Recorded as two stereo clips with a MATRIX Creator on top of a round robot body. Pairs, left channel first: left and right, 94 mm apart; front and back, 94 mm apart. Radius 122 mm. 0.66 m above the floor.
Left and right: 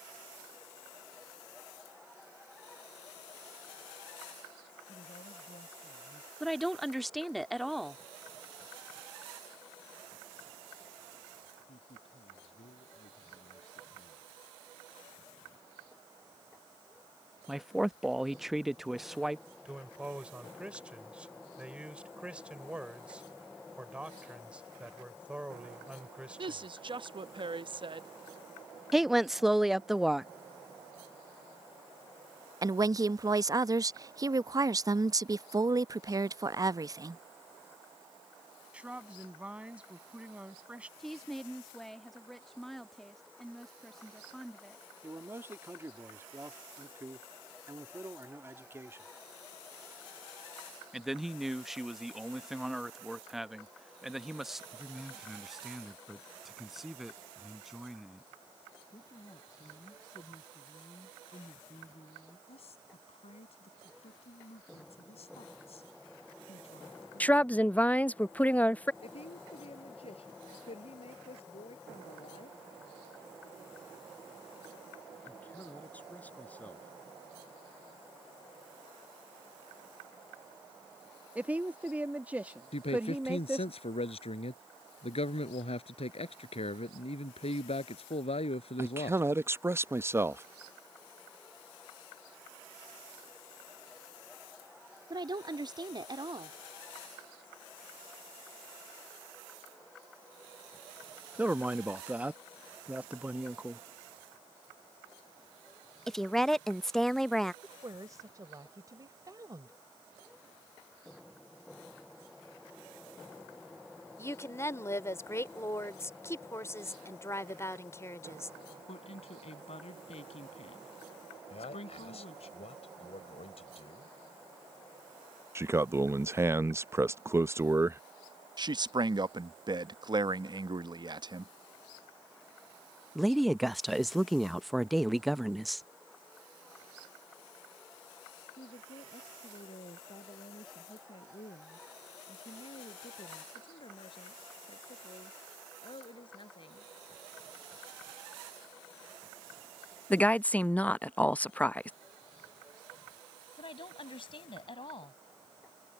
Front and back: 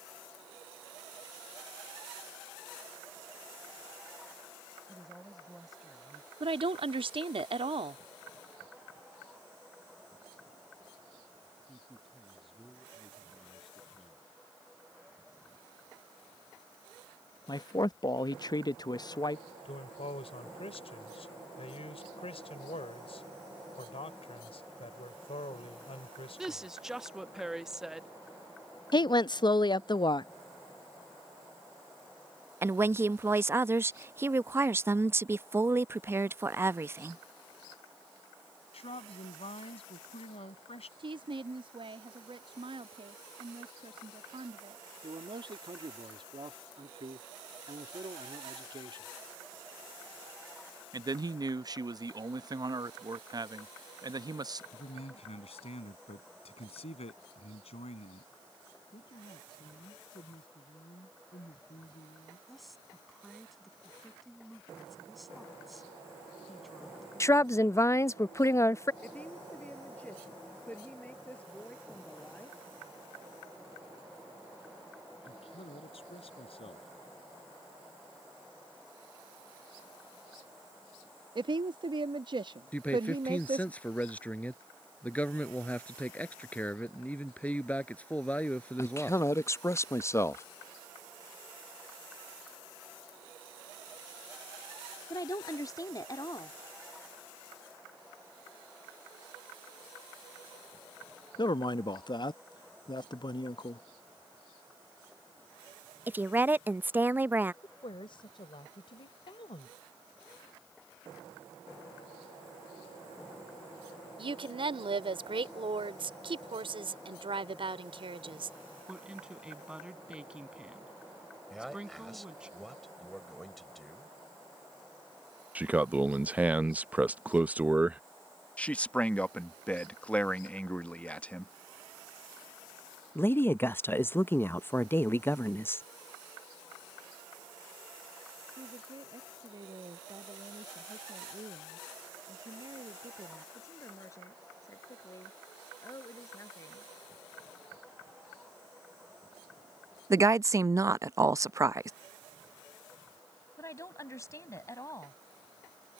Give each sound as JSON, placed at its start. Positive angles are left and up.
{"t": 4.9, "sound": "a woman speaking", "azimuth_deg": 90}
{"t": 6.4, "sound": "a woman speaking", "azimuth_deg": 180}
{"t": 11.7, "sound": "a man speaking", "azimuth_deg": 90}
{"t": 17.5, "sound": "a man speaking", "azimuth_deg": -5}
{"t": 19.6, "sound": "a man speaking", "azimuth_deg": -10}
{"t": 26.4, "sound": "a woman speaking", "azimuth_deg": -95}
{"t": 28.9, "sound": "a woman speaking", "azimuth_deg": -5}
{"t": 32.6, "sound": "a woman speaking", "azimuth_deg": -125}
{"t": 38.7, "sound": "a woman speaking", "azimuth_deg": -10}
{"t": 41.0, "sound": "a woman speaking", "azimuth_deg": 180}
{"t": 45.0, "sound": "a man speaking", "azimuth_deg": -155}
{"t": 50.9, "sound": "a man speaking", "azimuth_deg": -175}
{"t": 54.7, "sound": "a man speaking", "azimuth_deg": 0}
{"t": 58.9, "sound": "a woman speaking", "azimuth_deg": 35}
{"t": 62.5, "sound": "a woman speaking", "azimuth_deg": 90}
{"t": 67.2, "sound": "a woman speaking", "azimuth_deg": 25}
{"t": 69.0, "sound": "a woman speaking", "azimuth_deg": 75}
{"t": 75.2, "sound": "a man speaking", "azimuth_deg": 15}
{"t": 81.3, "sound": "a woman speaking", "azimuth_deg": -165}
{"t": 82.7, "sound": "a man speaking", "azimuth_deg": 75}
{"t": 88.8, "sound": "a man speaking", "azimuth_deg": -40}
{"t": 95.1, "sound": "a woman speaking", "azimuth_deg": -50}
{"t": 101.4, "sound": "a man speaking", "azimuth_deg": -15}
{"t": 106.1, "sound": "a woman speaking", "azimuth_deg": 170}
{"t": 107.6, "sound": "a woman speaking", "azimuth_deg": -35}
{"t": 114.2, "sound": "a woman speaking", "azimuth_deg": 155}
{"t": 118.9, "sound": "a woman speaking", "azimuth_deg": 100}
{"t": 121.5, "sound": "a man speaking", "azimuth_deg": 90}
{"t": 125.5, "sound": "a man speaking", "azimuth_deg": -120}
{"t": 128.6, "sound": "a man speaking", "azimuth_deg": -75}
{"t": 133.2, "sound": "a woman speaking", "azimuth_deg": 0}
{"t": 138.5, "sound": "a woman speaking", "azimuth_deg": 130}
{"t": 143.6, "sound": "a woman speaking", "azimuth_deg": 55}
{"t": 150.1, "sound": "a woman speaking", "azimuth_deg": 155}
{"t": 153.6, "sound": "a woman speaking", "azimuth_deg": 60}